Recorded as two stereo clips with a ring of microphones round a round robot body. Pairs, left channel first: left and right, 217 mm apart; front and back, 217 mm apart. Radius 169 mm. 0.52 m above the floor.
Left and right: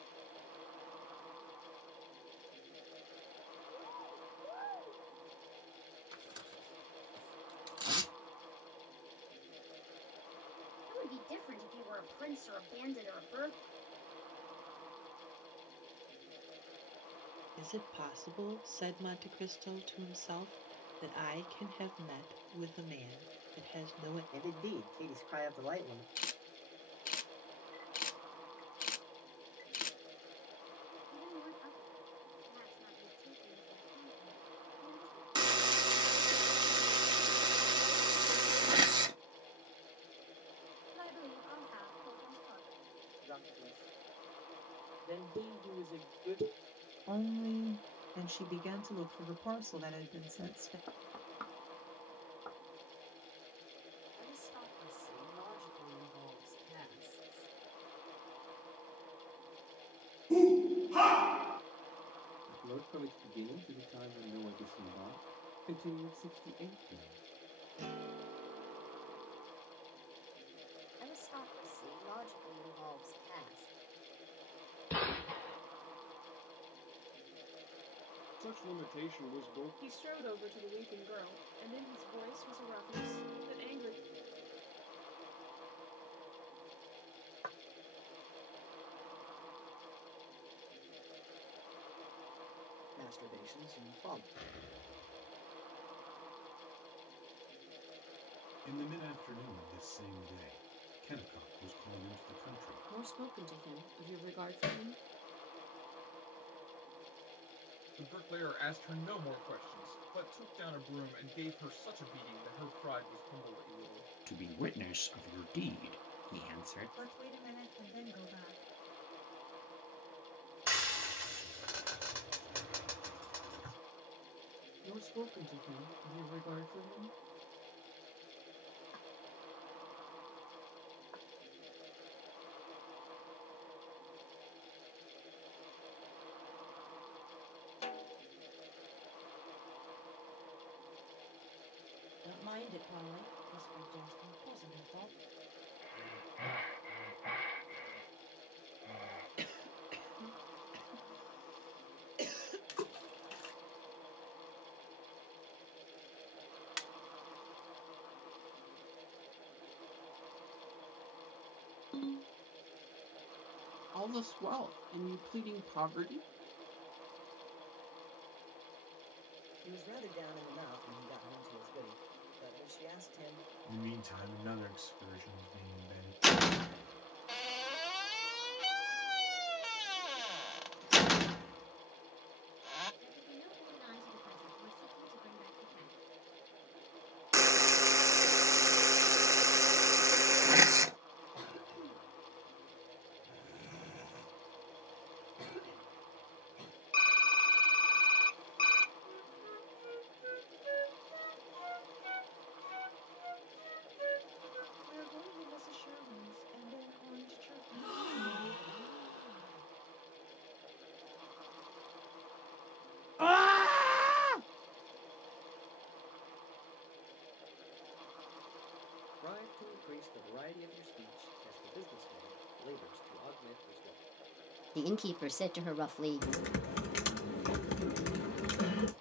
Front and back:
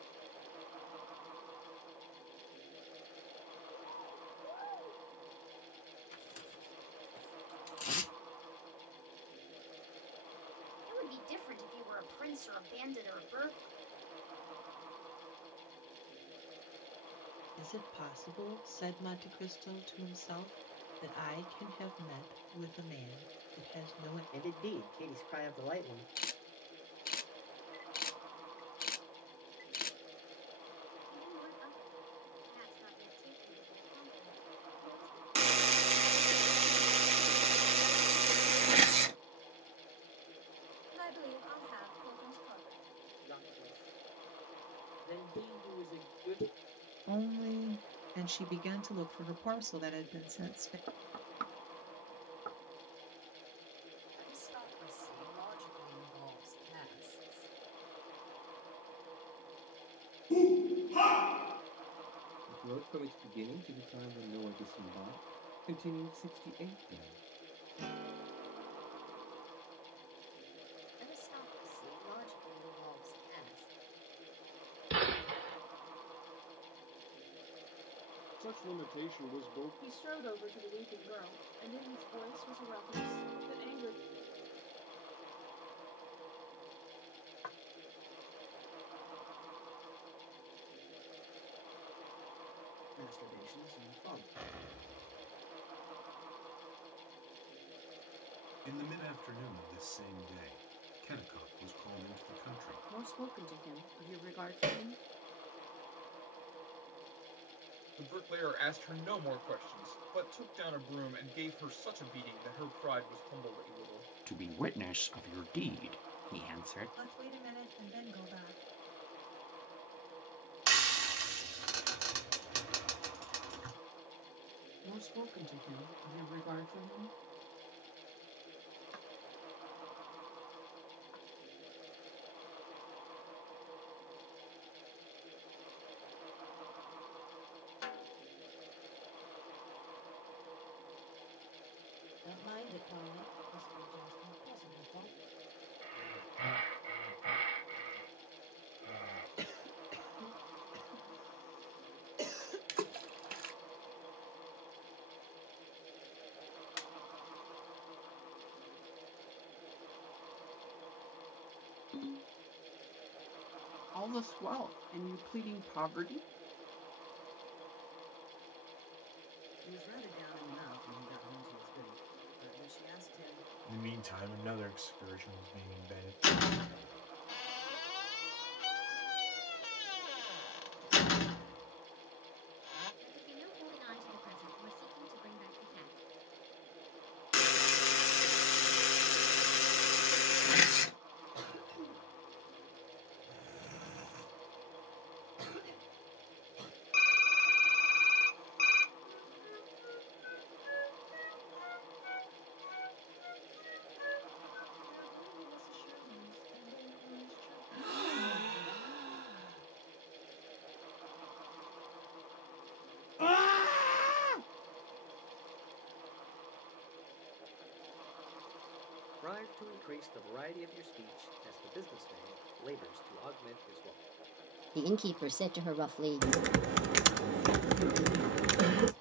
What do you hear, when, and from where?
3.7 s a bird: 10° left, 1.6 m
6.1 s tearing paper: 30° right, 1.3 m
10.9 s a woman speaking: 175° left, 2.5 m
17.6 s a woman speaking: 40° right, 1.1 m
24.3 s a man speaking: 20° right, 1.7 m
26.1 s a camera shutter: 45° left, 0.6 m
31.1 s a woman speaking: 170° left, 2.5 m
35.4 s a buzzer: 145° right, 0.7 m
40.9 s a woman speaking: 175° right, 2 m
43.3 s a man speaking: 15° right, 2 m
45.4 s a pop: 50° right, 1.2 m
47.1 s a woman speaking: 170° right, 0.9 m
50.9 s knocking: 175° right, 0.7 m
54.2 s a woman speaking: straight behind, 3 m
60.3 s a shout: 5° right, 1.4 m
62.5 s a man speaking: 170° right, 0.8 m
67.8 s a guitar: 135° right, 0.7 m
71.0 s a woman speaking: 15° left, 1.6 m
74.9 s a gunshot: 170° left, 2.5 m
78.4 s a man speaking: 50° left, 0.8 m
79.8 s a woman speaking: 55° right, 1.1 m
82.9 s a guitar: 175° right, 1.8 m
87.4 s footsteps: 30° right, 1.4 m
93.0 s a man speaking: 20° right, 1.8 m
94.3 s an explosion: 100° left, 1.0 m
98.7 s a man speaking: 155° left, 2.5 m
102.9 s a woman speaking: 70° right, 1.1 m
104.6 s hammering: 125° left, 1.0 m
108.0 s a man speaking: 160° left, 2 m
114.3 s a woman speaking: 85° left, 1.2 m
117.0 s a woman speaking: 165° left, 3 m
120.7 s frying: 170° right, 1.2 m
124.8 s a woman speaking: 165° right, 2 m
128.9 s footsteps: 155° left, 0.9 m
131.1 s footsteps: 15° right, 2 m
137.8 s a snare drum: 25° left, 0.6 m
142.2 s a woman speaking: 35° right, 1.8 m
145.8 s breathing: 175° right, 2 m
149.4 s a cough: 110° right, 1.0 m
152.7 s a splash: 130° left, 0.8 m
156.8 s a ringtone: straight ahead, 1.8 m
161.9 s a ringtone: 5° right, 1.3 m
163.9 s a woman speaking: 75° right, 0.9 m
169.6 s a man speaking: 30° right, 2.5 m
173.7 s a man speaking: 150° right, 1.6 m
176.2 s a door slam: straight ahead, 0.8 m
183.0 s a woman speaking: 145° left, 2 m
187.3 s a buzzer: 15° right, 0.8 m
191.3 s a cough: 175° right, 2 m
196.9 s typing on a keyboard: 30° left, 1.6 m
199.1 s a flute: 30° right, 2.5 m
204.9 s a woman speaking: straight ahead, 2 m
207.7 s a gasp: 140° left, 0.8 m
213.2 s a scream: 5° right, 0.7 m
219.2 s a man speaking: 95° left, 1.1 m
224.8 s a woman speaking: 175° right, 0.7 m
226.2 s typing on a keyboard: 140° left, 0.6 m